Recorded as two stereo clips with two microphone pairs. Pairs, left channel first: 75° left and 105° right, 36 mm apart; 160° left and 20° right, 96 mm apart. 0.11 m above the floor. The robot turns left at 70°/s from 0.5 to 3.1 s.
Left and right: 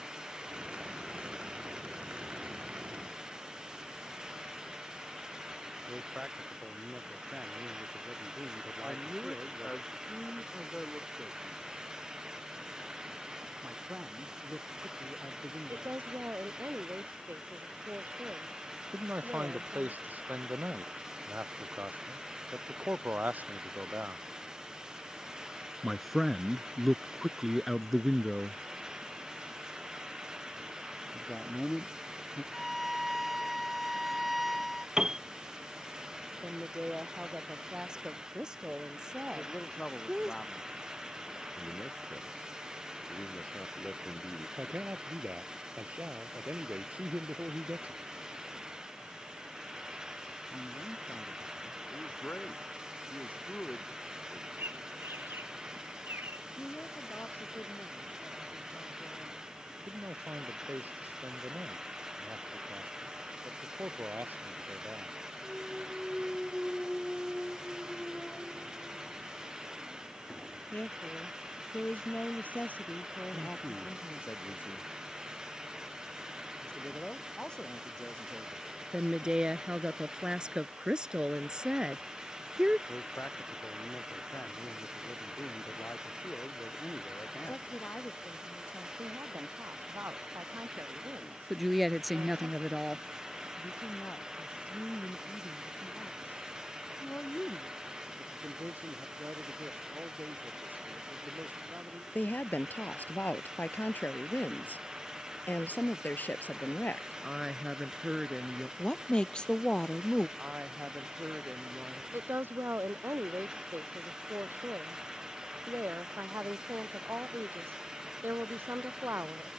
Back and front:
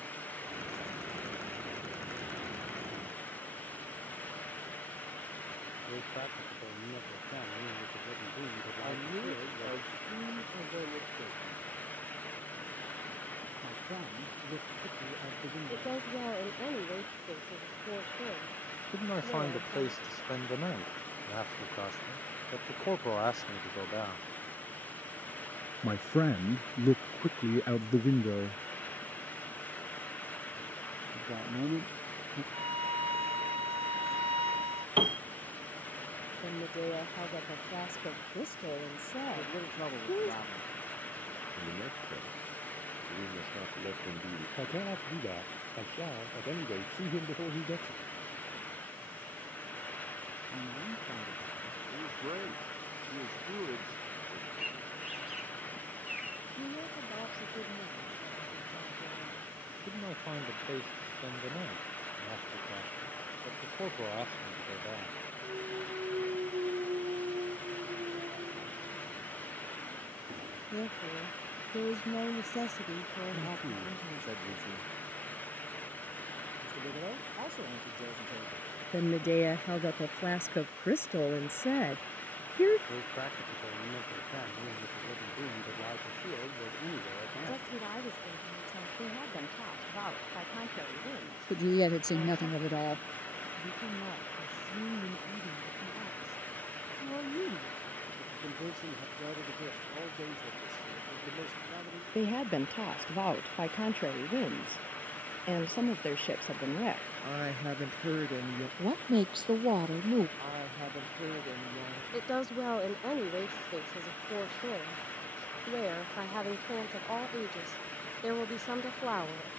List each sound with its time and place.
5.9 s a man speaking: 175° left
8.8 s a man speaking: 10° right
13.6 s a man speaking: 50° right
15.7 s a woman speaking: 125° right
18.9 s a man speaking: 145° right
25.8 s a man speaking: 165° left
31.1 s a man speaking: straight ahead
32.5 s a violin: 15° right
35.0 s a piano: 35° right
36.4 s a woman speaking: 175° right
39.3 s a man speaking: 140° left
41.6 s a man speaking: 10° left
44.6 s a man speaking: 140° right
50.5 s a man speaking: 70° left
51.9 s a man speaking: 25° left
54.6 s a bird: 105° right
56.6 s a woman speaking: 115° left
59.9 s a man speaking: 90° right
65.4 s a clunk: 20° right
70.7 s a woman speaking: 110° left
73.3 s a man speaking: 45° left
76.6 s a man speaking: 10° left
78.9 s a woman speaking: 155° right
82.9 s a man speaking: 105° left
87.5 s a woman speaking: 100° left
89.0 s a woman speaking: 115° right
91.5 s a woman speaking: 165° left
93.6 s a woman speaking: 100° left
98.2 s a man speaking: 70° right
102.2 s a woman speaking: 90° left
107.2 s a woman speaking: 40° right
108.8 s a woman speaking: 10° left
110.4 s a woman speaking: 45° right
112.1 s a woman speaking: 110° right